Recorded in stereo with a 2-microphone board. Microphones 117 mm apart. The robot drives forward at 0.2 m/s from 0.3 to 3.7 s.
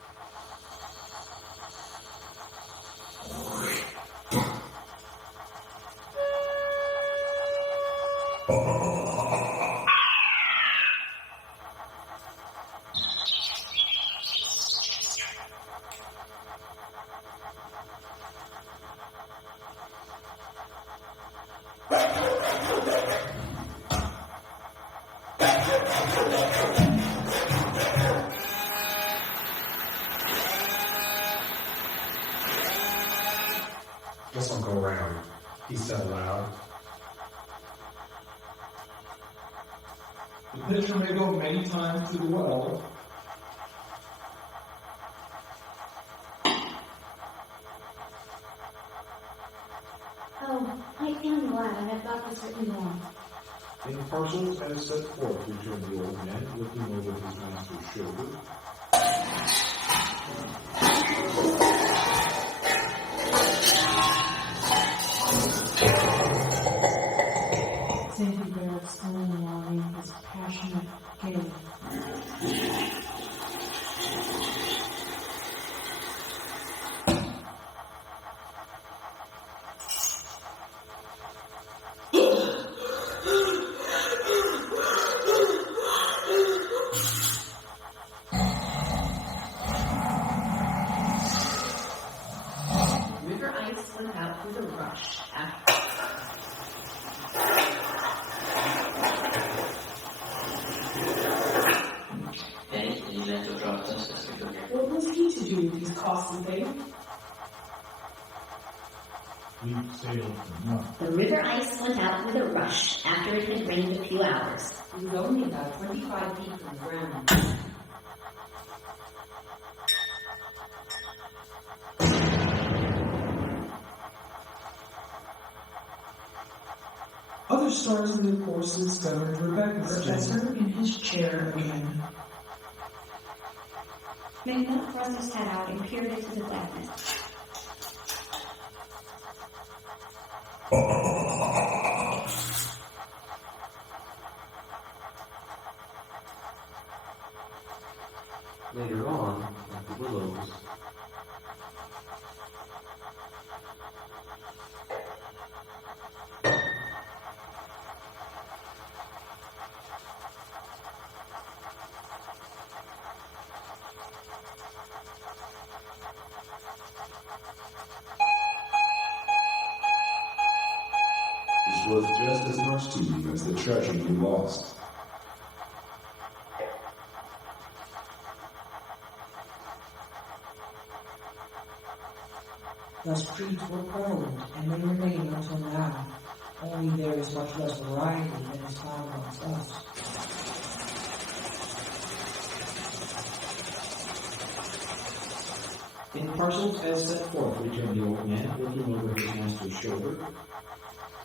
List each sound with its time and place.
3.2 s throat clearing: 75° right (ahead or behind), 1.5 m
6.1 s a flute: 20° right (ahead or behind), 1.0 m
8.5 s laughter: 35° right (ahead or behind), 0.7 m
9.9 s a fire alarm: 20° left (ahead or behind), 1.1 m
12.9 s a bird: 45° right (ahead or behind), 1.8 m
15.9 s a finger snap: 50° right (ahead or behind), 0.7 m
21.9 s scissors: 15° left (ahead or behind), 1.5 m
23.2 s a drawer: 50° left (ahead or behind), 0.7 m
25.4 s scissors: 65° right (ahead or behind), 2.0 m
28.3 s a phone buzzing: 20° left (ahead or behind), 1.2 m
34.3 s a man speaking: 5° right (ahead or behind), 1.7 m
40.5 s a man speaking: 70° right (ahead or behind), 1.4 m
46.5 s tapping: 25° left (ahead or behind), 1.3 m
50.4 s a woman speaking: 15° right (ahead or behind), 1.1 m
53.8 s a man speaking: 10° right (ahead or behind), 1.3 m
58.9 s dishes clattering: 35° left (ahead or behind), 0.9 m
65.8 s laughter: 50° right (ahead or behind), 0.5 m
68.1 s a woman speaking: 45° left (ahead or behind), 1.6 m
71.8 s a toilet flushing: 65° right (ahead or behind), 1.9 m
77.1 s a thud: 15° left (ahead or behind), 1.5 m
79.8 s a clink: 30° left (ahead or behind), 1.6 m
82.1 s breathing: 65° right (ahead or behind), 1.1 m
86.9 s writing: 50° right (ahead or behind), 1.3 m
88.3 s snoring: 40° left (ahead or behind), 1.1 m
93.0 s a woman speaking: 15° left (ahead or behind), 1.7 m
95.7 s scissors: 25° right (ahead or behind), 1.8 m
102.1 s singing: 60° right (ahead or behind), 1.8 m
104.7 s a woman speaking: 65° right (ahead or behind), 1.6 m
109.6 s a man speaking: 30° right (ahead or behind), 1.7 m
111.0 s a woman speaking: 70° right (ahead or behind), 0.8 m
114.9 s a woman speaking: 15° left (ahead or behind), 1.3 m
117.3 s a door slam: 5° left (ahead or behind), 1.3 m
119.9 s a clink: 65° right (ahead or behind), 1.9 m
122.0 s an explosion: 25° left (ahead or behind), 1.6 m
127.5 s a woman speaking: 65° right (ahead or behind), 1.5 m
129.8 s a woman speaking: 5° left (ahead or behind), 1.3 m
134.4 s a woman speaking: 80° right, 0.7 m
137.0 s a camera shutter: 5° left (ahead or behind), 1.3 m
140.7 s laughter: 55° right (ahead or behind), 1.1 m
142.2 s writing: 15° right (ahead or behind), 2.0 m
148.7 s a man speaking: 30° right (ahead or behind), 0.9 m
154.9 s tapping: 5° right (ahead or behind), 1.3 m
156.4 s a piano: 15° left (ahead or behind), 1.6 m
168.2 s an alarm clock: 55° right (ahead or behind), 1.2 m
171.7 s a man speaking: centre (ahead or behind), 1.2 m
176.6 s tapping: 40° right (ahead or behind), 1.1 m
183.0 s a woman speaking: 60° left (ahead or behind), 1.4 m
189.9 s typing on a keyboard: 5° right (ahead or behind), 1.3 m
196.1 s a man speaking: 70° right (ahead or behind), 0.6 m
199.2 s a finger snap: 15° right (ahead or behind), 0.5 m